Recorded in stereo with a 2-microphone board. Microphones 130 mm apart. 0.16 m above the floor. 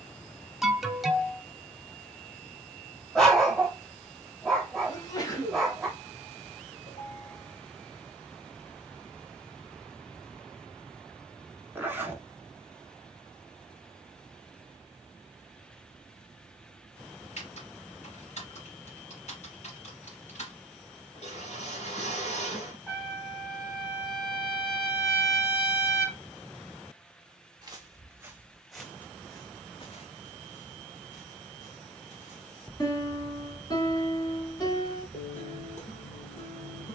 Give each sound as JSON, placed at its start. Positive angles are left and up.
{"t": 0.6, "sound": "an alarm", "side_deg": 0, "distance_m": 0.7}
{"t": 3.1, "sound": "a dog barking", "side_deg": 5, "distance_m": 1.3}
{"t": 4.9, "sound": "a sneeze", "side_deg": 30, "distance_m": 1.3}
{"t": 6.9, "sound": "a ringtone", "side_deg": 55, "distance_m": 1.2}
{"t": 11.8, "sound": "a zipper", "side_deg": -15, "distance_m": 1.1}
{"t": 17.4, "sound": "typing on a keyboard", "side_deg": 60, "distance_m": 3.0}
{"t": 21.1, "sound": "a whoosh", "side_deg": 60, "distance_m": 2.5}
{"t": 22.9, "sound": "a trumpet", "side_deg": -15, "distance_m": 1.4}
{"t": 27.6, "sound": "footsteps", "side_deg": -35, "distance_m": 1.0}
{"t": 32.8, "sound": "a piano", "side_deg": 30, "distance_m": 1.4}
{"t": 35.1, "sound": "a guitar", "side_deg": 70, "distance_m": 1.7}